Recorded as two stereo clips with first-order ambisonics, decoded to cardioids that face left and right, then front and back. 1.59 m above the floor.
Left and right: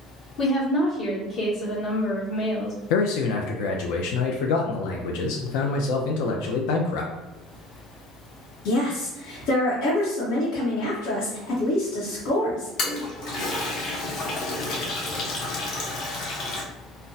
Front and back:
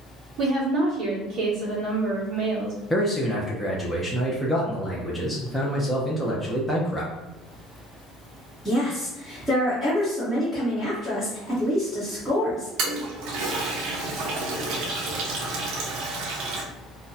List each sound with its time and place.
0.4 s a woman speaking: 125° left, 1.2 m
2.9 s a man speaking: 95° left, 0.5 m
8.7 s a woman speaking: 90° left, 1.1 m
12.8 s a toilet flushing: 140° left, 0.7 m